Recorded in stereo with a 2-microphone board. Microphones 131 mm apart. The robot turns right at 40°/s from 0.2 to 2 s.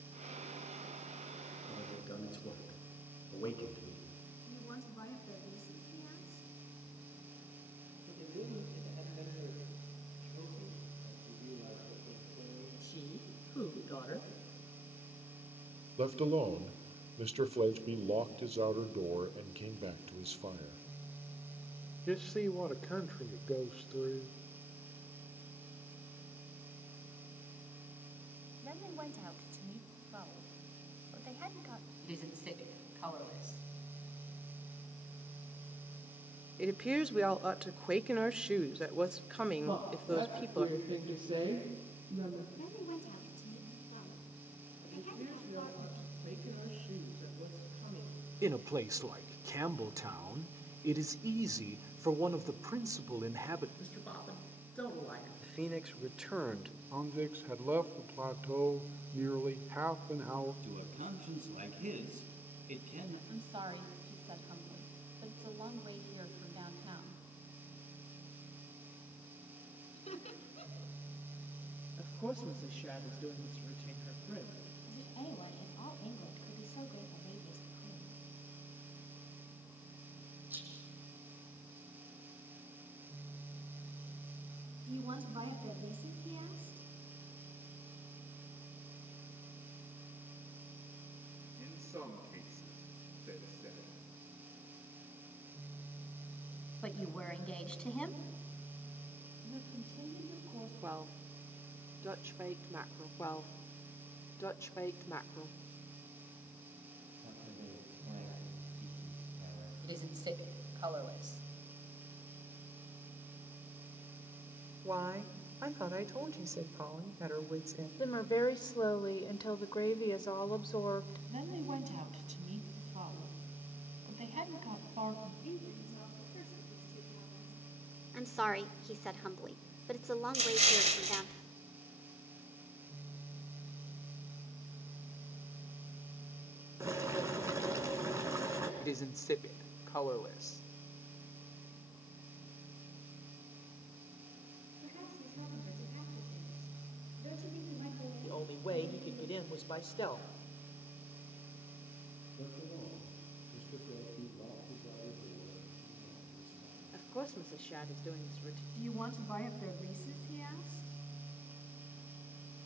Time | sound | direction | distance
1.7 | a man speaking | 45° left (ahead or behind) | 6.5 m
4.5 | a woman speaking | 25° left (ahead or behind) | 4.5 m
8.1 | a man speaking | 80° right | 9.5 m
12.8 | a woman speaking | 25° left (ahead or behind) | 5 m
16.0 | a man speaking | 50° right (ahead or behind) | 1.3 m
22.1 | a man speaking | 5° left (ahead or behind) | 0.8 m
28.6 | a woman speaking | 15° right (ahead or behind) | 2 m
32.0 | a woman speaking | 10° right (ahead or behind) | 4 m
36.6 | a woman speaking | 5° right (ahead or behind) | 0.7 m
39.7 | a woman speaking | 40° right (ahead or behind) | 4.5 m
42.5 | a woman speaking | 70° left (ahead or behind) | 4 m
44.9 | a woman speaking | 80° right | 6 m
48.4 | a man speaking | 25° right (ahead or behind) | 1.0 m
53.8 | a man speaking | 10° left (ahead or behind) | 5.5 m
55.4 | a man speaking | 5° right (ahead or behind) | 1.0 m
56.9 | a man speaking | 15° right (ahead or behind) | 1.1 m
60.6 | a man speaking | 75° right (ahead or behind) | 4 m
63.3 | a woman speaking | 40° right (ahead or behind) | 3 m
70.0 | laughter | 55° left (ahead or behind) | 3.5 m
72.0 | a woman speaking | 5° left (ahead or behind) | 6 m
74.9 | a woman speaking | 45° left (ahead or behind) | 3 m
80.5 | a rattle | 15° right (ahead or behind) | 4.5 m
84.9 | a woman speaking | 40° right (ahead or behind) | 4 m
91.6 | a man speaking | 20° right (ahead or behind) | 6 m
96.8 | a woman speaking | 5° left (ahead or behind) | 3 m
99.4 | a woman speaking | 30° right (ahead or behind) | 3 m
100.8 | a woman speaking | 20° right (ahead or behind) | 0.7 m
103.2 | a woman speaking | 20° left (ahead or behind) | 1.0 m
107.2 | a man speaking | 75° right (ahead or behind) | 9 m
109.8 | a woman speaking | 35° right (ahead or behind) | 2 m
114.8 | a woman speaking | 25° right (ahead or behind) | 1.6 m
118.0 | a woman speaking | 35° left (ahead or behind) | 1.1 m
121.3 | a woman speaking | 65° right (ahead or behind) | 3 m
125.4 | a woman speaking | 60° left (ahead or behind) | 8 m
128.1 | a woman speaking | centre (ahead or behind) | 1.1 m
130.3 | an explosion | 60° right (ahead or behind) | 2.5 m
136.8 | boiling | 20° right (ahead or behind) | 4.5 m
138.8 | a woman speaking | 25° left (ahead or behind) | 0.8 m
144.8 | a woman speaking | 60° right (ahead or behind) | 8.5 m
148.2 | a man speaking | 40° left (ahead or behind) | 1.1 m
152.4 | a man speaking | 45° left (ahead or behind) | 8.5 m
156.9 | a woman speaking | 10° left (ahead or behind) | 0.9 m
158.8 | a woman speaking | 10° left (ahead or behind) | 3 m